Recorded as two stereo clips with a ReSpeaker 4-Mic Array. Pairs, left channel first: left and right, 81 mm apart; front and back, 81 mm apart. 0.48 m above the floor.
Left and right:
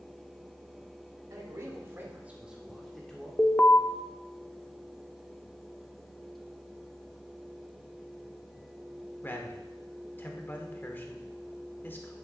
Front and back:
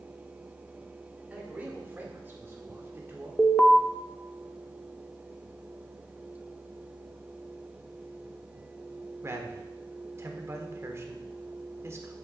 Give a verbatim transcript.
An agreeable fragrance was wafted to all. Gravity, tempered by the parachute, is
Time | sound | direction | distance
1.3 | a man speaking | 115° right | 1.9 m
3.4 | an alarm | 60° left | 0.6 m
9.2 | a man speaking | 140° left | 1.2 m